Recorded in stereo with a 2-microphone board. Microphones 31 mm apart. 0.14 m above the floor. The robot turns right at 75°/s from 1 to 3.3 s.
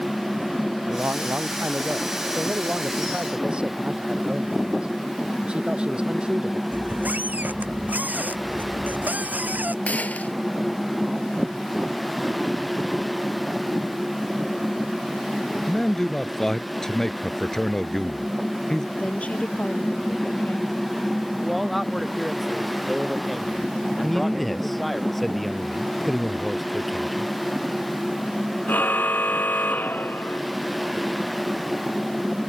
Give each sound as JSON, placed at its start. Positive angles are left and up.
{"t": 0.8, "sound": "a man speaking", "azimuth_deg": -120}
{"t": 2.4, "sound": "a man speaking", "azimuth_deg": -100}
{"t": 6.7, "sound": "a squeak", "side_deg": -60}
{"t": 9.8, "sound": "a gunshot", "side_deg": 55}
{"t": 15.7, "sound": "a man speaking", "side_deg": 20}
{"t": 18.9, "sound": "a woman speaking", "side_deg": 45}
{"t": 21.4, "sound": "a man speaking", "side_deg": 0}
{"t": 24.0, "sound": "a man speaking", "side_deg": 5}
{"t": 28.7, "sound": "a car horn", "side_deg": 80}